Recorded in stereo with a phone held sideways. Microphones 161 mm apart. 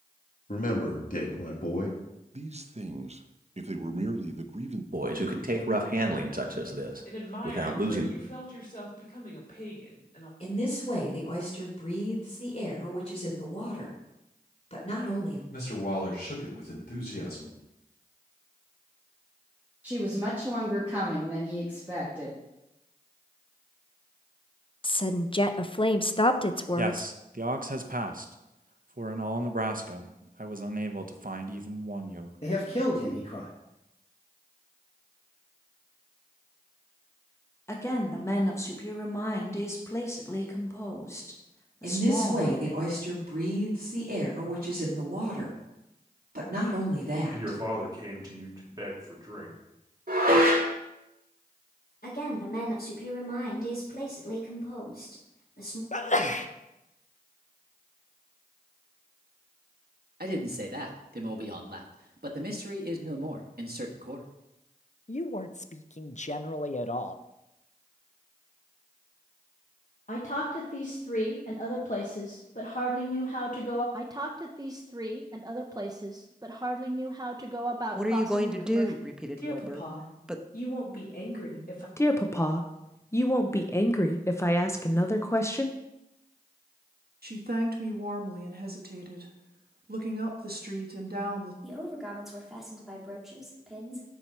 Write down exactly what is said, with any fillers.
Remember, Dick, my boy, these things, if they were merely the grieving boys who could take rough handling such as this without admired where losing. you felt yourself becoming a pagan and a In this way, the oyster breathes the air which is in the water, but not only. mister Waller shook it with enthusiasm. She was much longer coming than he expected. A sudden jet of flame stopped its words. Yes, the ox has passed, for in all Nebraska I was unable to find even one yoke. They have killed him, he cried. Again, the man of superior mind is placidly composed. In this way, the oyster breathes the air which is in the water. But not only that. Your father came to you to beg for drink. Again, the man of superior mind is placidly composed. The sm- I didn't say that, de Morbihan laughed, but the mystery is no more in certain court. You weren't speaking generally at all. I talked at these three and other places, but hardly knew how to go. I talked at these three and other places, but hardly knew how to go about. What are you going to do? Repeated Dear Wilbur. Papa, but you won't be angry if I. Dear Papa, you won't be angry if I ask another question. She thanked me warmly and hesitated, looking up the street and down the. The overgarments were fastened by brooches, pins,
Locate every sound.
0.5 s a man speaking: 55° left (ahead or behind), 1.6 m
2.3 s a man speaking: 45° right (ahead or behind), 0.6 m
4.9 s a man speaking: 65° right (ahead or behind), 1.1 m
7.0 s a woman speaking: 60° left (ahead or behind), 3.5 m
10.4 s a woman speaking: 45° left (ahead or behind), 3.5 m
15.5 s a man speaking: 85° left, 3.5 m
19.8 s a woman speaking: 10° right (ahead or behind), 1.6 m
24.8 s a woman speaking: 35° left (ahead or behind), 0.5 m
26.8 s a man speaking: 60° right (ahead or behind), 0.8 m
32.4 s a man speaking: 40° left (ahead or behind), 1.5 m
37.7 s a woman speaking: 15° left (ahead or behind), 1.2 m
41.8 s a woman speaking: 70° right (ahead or behind), 2 m
47.3 s a man speaking: 25° right (ahead or behind), 2.5 m
50.1 s dishes clattering: 70° right (ahead or behind), 1.7 m
52.0 s a woman speaking: 85° left, 4 m
55.9 s a sneeze: 50° left (ahead or behind), 0.7 m
60.2 s a man speaking: 80° right, 1.1 m
65.1 s a man speaking: 50° left (ahead or behind), 0.5 m
70.1 s a woman speaking: 50° left (ahead or behind), 1.1 m
73.9 s a woman speaking: 25° right (ahead or behind), 0.6 m
77.9 s a woman speaking: 5° right (ahead or behind), 0.7 m
79.4 s a woman speaking: 75° left (ahead or behind), 3.5 m
82.0 s a woman speaking: 15° left (ahead or behind), 0.5 m
87.2 s a woman speaking: 80° right, 1.2 m
91.6 s a woman speaking: centre (ahead or behind), 2.5 m